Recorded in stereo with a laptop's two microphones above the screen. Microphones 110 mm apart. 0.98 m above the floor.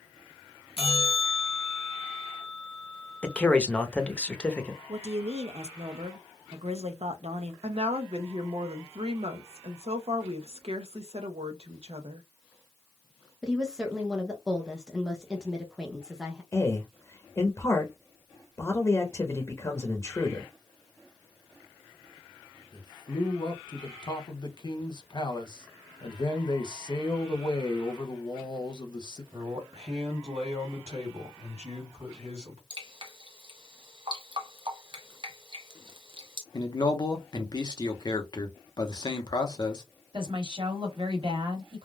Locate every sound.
0.8 s a bell: 60° left (ahead or behind), 0.7 m
3.2 s a man speaking: 10° left (ahead or behind), 0.8 m
4.9 s a woman speaking: 70° right (ahead or behind), 0.6 m
7.6 s a woman speaking: 65° right (ahead or behind), 0.8 m
13.4 s a woman speaking: 5° right (ahead or behind), 0.5 m
16.5 s a man speaking: 25° left (ahead or behind), 0.9 m
22.7 s a man speaking: 40° left (ahead or behind), 0.7 m
29.3 s a man speaking: 65° right (ahead or behind), 1.9 m
32.7 s dripping: 50° right (ahead or behind), 1.0 m
36.5 s a man speaking: 40° left (ahead or behind), 0.9 m
40.1 s a woman speaking: 50° right (ahead or behind), 1.5 m